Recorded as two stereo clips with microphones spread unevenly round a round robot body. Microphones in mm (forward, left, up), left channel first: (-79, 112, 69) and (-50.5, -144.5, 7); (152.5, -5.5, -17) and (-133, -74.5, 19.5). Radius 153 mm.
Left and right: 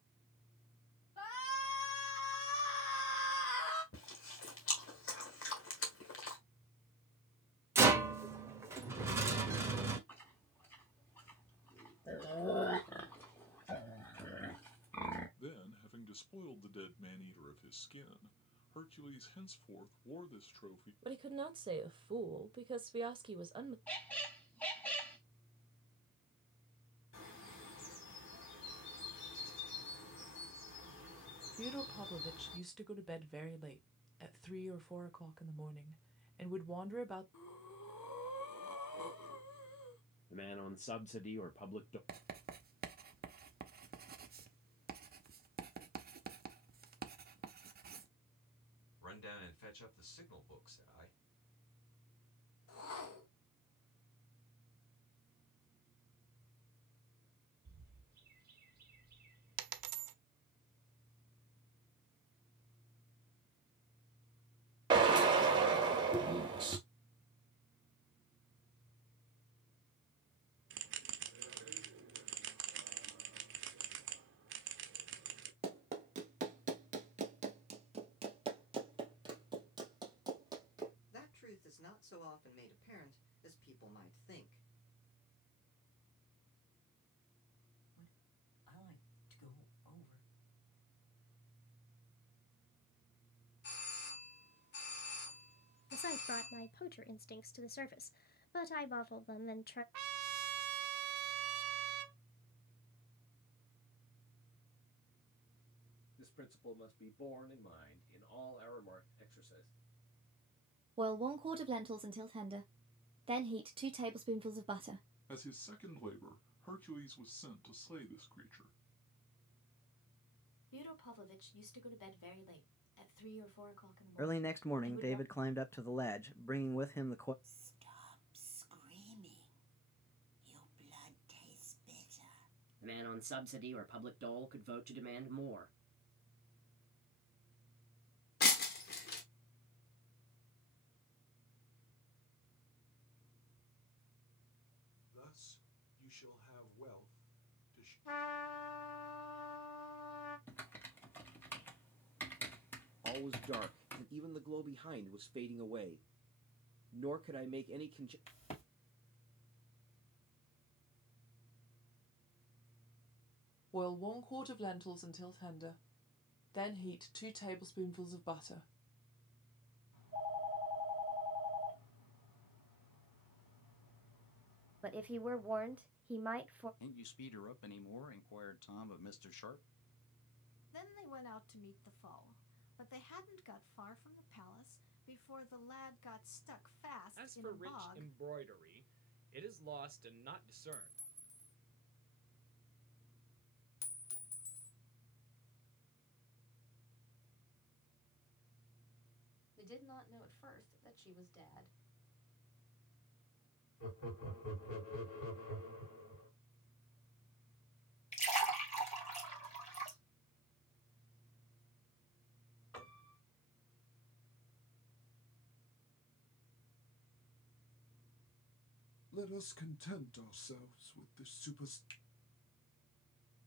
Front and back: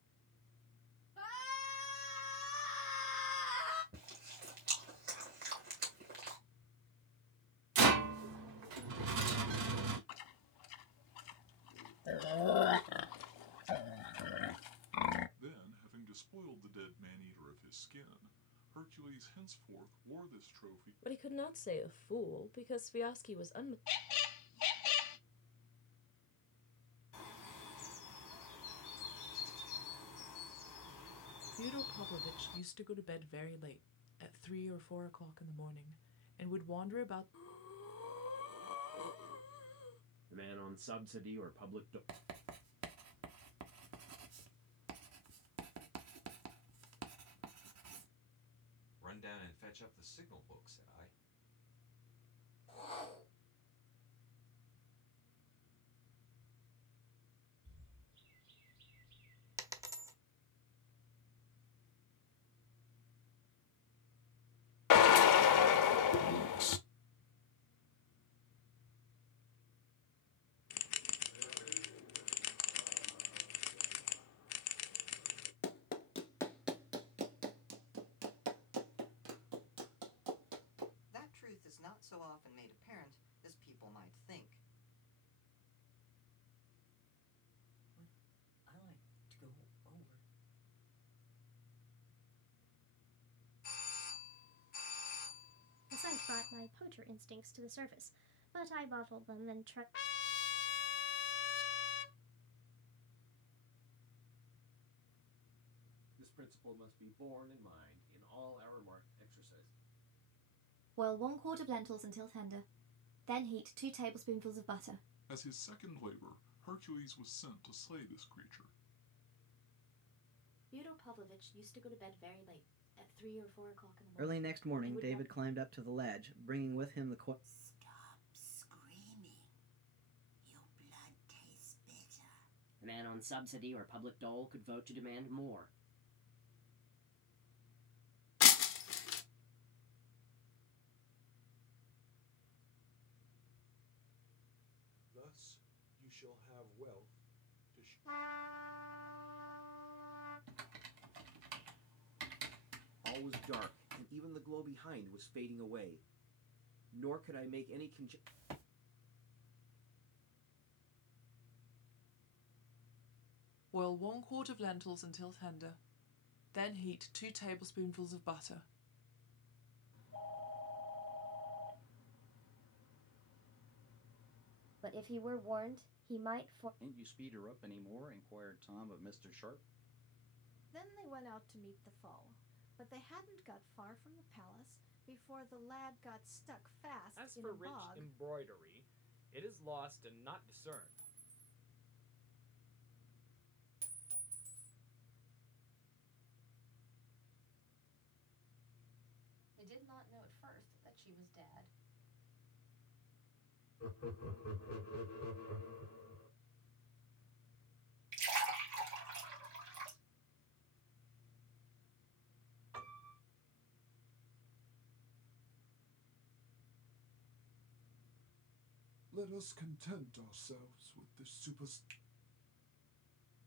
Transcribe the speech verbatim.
Then, having despoiled the dead man-eater of his skin, Hercules henceforth wore this trophy. But he could not say a fool, because Sviazhsky was un... Fyodor Pavlovich used to go to bed very late, at three or four o'clock in the morning, and would wander about... The man on subsidy or public... Do Run down and fetch up the signal book, said I. Is not so often made apparent as people might think. I like to go over. The sight brought my poacher instincts to the surface, but I bottled them and tried. This principle must be borne in mind in all our marked exercises. Boil one quart of lentils until tender. Then heat two tablespoonfuls of butter. As his second labor, Hercules was sent to slay this creature. Fyodor Pavlovich used to go to bed very late, at three or four o'clock in the morning. Early next morning, David climbed up to the ledge, bringing with him the qu- Stop screaming. Your blood tastes bitter. A man on subsidy or public dole could vote to demand more. Thus you shall have wealth to sh- All was dark, and even the glow behind was fading away. Nor could I make any conjecture. Boil one quart of lentils until tender. Then heat two tablespoonfuls of butter. But if he were warned, he might for- Can't you speed her up any more? Inquired Tom of Mister Sharp. Then they went out to meet the foe, but they hadn't got far from the palace before the lad got stuck fast As in a bog. As for rich embroidery, it is lost and not discerned. They did not know at first that she was dead. Let us content ourselves with this super...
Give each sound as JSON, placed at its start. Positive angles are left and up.
{"t": 1.2, "sound": "a shout", "azimuth_deg": 85, "distance_m": 2.0}
{"t": 3.9, "sound": "chewing", "azimuth_deg": 135, "distance_m": 1.8}
{"t": 7.8, "sound": "a rattle", "azimuth_deg": -165, "distance_m": 1.3}
{"t": 10.1, "sound": "chewing", "azimuth_deg": 20, "distance_m": 0.5}
{"t": 15.4, "sound": "a man speaking", "azimuth_deg": 170, "distance_m": 1.2}
{"t": 21.0, "sound": "a woman speaking", "azimuth_deg": -35, "distance_m": 0.8}
{"t": 23.9, "sound": "a squeak", "azimuth_deg": 5, "distance_m": 0.5}
{"t": 27.1, "sound": "a bird", "azimuth_deg": 40, "distance_m": 2.5}
{"t": 31.6, "sound": "a woman speaking", "azimuth_deg": -5, "distance_m": 0.8}
{"t": 37.3, "sound": "breathing", "azimuth_deg": 65, "distance_m": 0.7}
{"t": 40.3, "sound": "a man speaking", "azimuth_deg": 165, "distance_m": 0.8}
{"t": 42.1, "sound": "writing", "azimuth_deg": -130, "distance_m": 1.1}
{"t": 49.0, "sound": "a man speaking", "azimuth_deg": 85, "distance_m": 2.5}
{"t": 52.7, "sound": "a whoosh", "azimuth_deg": 70, "distance_m": 1.2}
{"t": 57.6, "sound": "a bird", "azimuth_deg": -140, "distance_m": 1.7}
{"t": 59.6, "sound": "a dropped coin", "azimuth_deg": -85, "distance_m": 0.7}
{"t": 64.9, "sound": "a drill", "azimuth_deg": -10, "distance_m": 0.7}
{"t": 70.7, "sound": "a bell", "azimuth_deg": -30, "distance_m": 0.5}
{"t": 75.6, "sound": "running footsteps", "azimuth_deg": -5, "distance_m": 0.8}
{"t": 81.1, "sound": "a man speaking", "azimuth_deg": 35, "distance_m": 1.7}
{"t": 88.0, "sound": "a man speaking", "azimuth_deg": 85, "distance_m": 2.5}
{"t": 93.6, "sound": "a doorbell", "azimuth_deg": 50, "distance_m": 1.3}
{"t": 95.9, "sound": "a woman speaking", "azimuth_deg": 155, "distance_m": 0.7}
{"t": 99.9, "sound": "a trumpet", "azimuth_deg": -40, "distance_m": 0.5}
{"t": 106.2, "sound": "a man speaking", "azimuth_deg": 155, "distance_m": 1.7}
{"t": 111.0, "sound": "a woman speaking", "azimuth_deg": -140, "distance_m": 0.8}
{"t": 115.3, "sound": "a man speaking", "azimuth_deg": 5, "distance_m": 1.3}
{"t": 120.7, "sound": "a woman speaking", "azimuth_deg": 95, "distance_m": 2.0}
{"t": 124.2, "sound": "a man speaking", "azimuth_deg": -160, "distance_m": 0.6}
{"t": 127.4, "sound": "whispering", "azimuth_deg": -135, "distance_m": 1.0}
{"t": 132.8, "sound": "a man speaking", "azimuth_deg": -110, "distance_m": 1.7}
{"t": 138.4, "sound": "breaking glass", "azimuth_deg": 60, "distance_m": 0.5}
{"t": 145.1, "sound": "a man speaking", "azimuth_deg": 120, "distance_m": 1.9}
{"t": 148.1, "sound": "a trumpet", "azimuth_deg": 90, "distance_m": 1.7}
{"t": 150.5, "sound": "typing on a keyboard", "azimuth_deg": -175, "distance_m": 1.4}
{"t": 153.0, "sound": "a man speaking", "azimuth_deg": -135, "distance_m": 0.7}
{"t": 158.3, "sound": "a crack", "azimuth_deg": 165, "distance_m": 2.5}
{"t": 163.7, "sound": "a woman speaking", "azimuth_deg": 15, "distance_m": 0.8}
{"t": 169.9, "sound": "a phone ringing", "azimuth_deg": 70, "distance_m": 1.3}
{"t": 174.8, "sound": "a woman speaking", "azimuth_deg": -100, "distance_m": 0.8}
{"t": 176.8, "sound": "a man speaking", "azimuth_deg": 105, "distance_m": 0.8}
{"t": 180.7, "sound": "a woman speaking", "azimuth_deg": 100, "distance_m": 1.0}
{"t": 187.2, "sound": "a man speaking", "azimuth_deg": -80, "distance_m": 0.8}
{"t": 190.7, "sound": "a clink", "azimuth_deg": -160, "distance_m": 2.5}
{"t": 193.8, "sound": "a clink", "azimuth_deg": 120, "distance_m": 1.5}
{"t": 199.6, "sound": "a woman speaking", "azimuth_deg": 180, "distance_m": 3.0}
{"t": 203.8, "sound": "laughter", "azimuth_deg": 80, "distance_m": 3.0}
{"t": 208.1, "sound": "a splash", "azimuth_deg": 165, "distance_m": 2.5}
{"t": 212.7, "sound": "a piano", "azimuth_deg": -175, "distance_m": 3.0}
{"t": 219.1, "sound": "a man speaking", "azimuth_deg": 140, "distance_m": 1.5}
{"t": 221.9, "sound": "a finger snap", "azimuth_deg": 170, "distance_m": 1.4}